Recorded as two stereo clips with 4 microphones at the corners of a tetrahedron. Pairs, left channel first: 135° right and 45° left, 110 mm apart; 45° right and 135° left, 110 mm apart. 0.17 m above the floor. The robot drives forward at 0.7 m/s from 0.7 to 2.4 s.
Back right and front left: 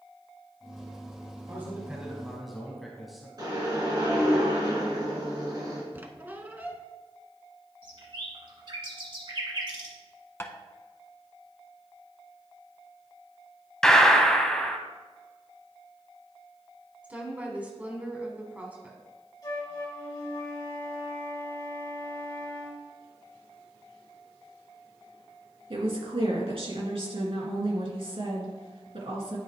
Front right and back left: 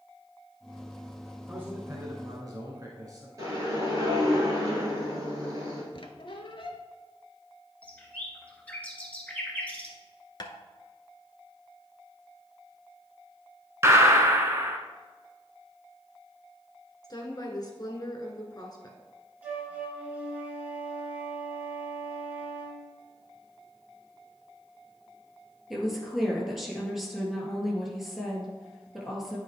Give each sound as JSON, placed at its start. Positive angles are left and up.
{"t": 1.5, "sound": "a man speaking", "azimuth_deg": 80, "distance_m": 1.2}
{"t": 3.4, "sound": "a whoosh", "azimuth_deg": 85, "distance_m": 2.5}
{"t": 5.9, "sound": "a squeak", "azimuth_deg": -25, "distance_m": 0.6}
{"t": 7.8, "sound": "a bird", "azimuth_deg": 25, "distance_m": 1.4}
{"t": 10.4, "sound": "tapping", "azimuth_deg": -75, "distance_m": 0.7}
{"t": 13.8, "sound": "a gunshot", "azimuth_deg": 150, "distance_m": 0.8}
{"t": 17.0, "sound": "a woman speaking", "azimuth_deg": -25, "distance_m": 1.5}
{"t": 19.4, "sound": "a flute", "azimuth_deg": -160, "distance_m": 2.0}
{"t": 25.7, "sound": "a woman speaking", "azimuth_deg": 45, "distance_m": 2.0}